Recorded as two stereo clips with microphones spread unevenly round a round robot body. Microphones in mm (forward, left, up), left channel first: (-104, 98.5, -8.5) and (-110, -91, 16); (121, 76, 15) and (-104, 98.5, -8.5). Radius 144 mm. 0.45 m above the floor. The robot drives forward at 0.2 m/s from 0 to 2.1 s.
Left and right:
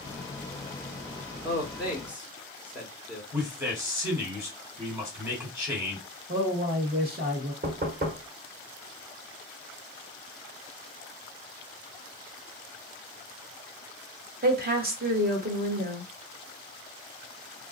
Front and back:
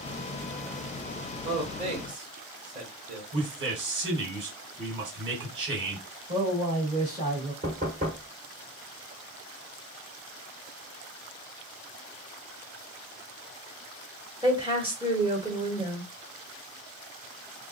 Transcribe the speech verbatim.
Oh, thanks, said Biff. With their sinews, we must make a chain. Oh, I wish I would. They passed through the open window.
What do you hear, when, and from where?
1.4 s a man speaking: straight behind, 1.2 m
3.3 s a man speaking: 170° right, 2 m
6.3 s a man speaking: 125° right, 1.7 m
7.6 s knocking: 135° right, 1.5 m
14.4 s a woman speaking: 120° right, 1.2 m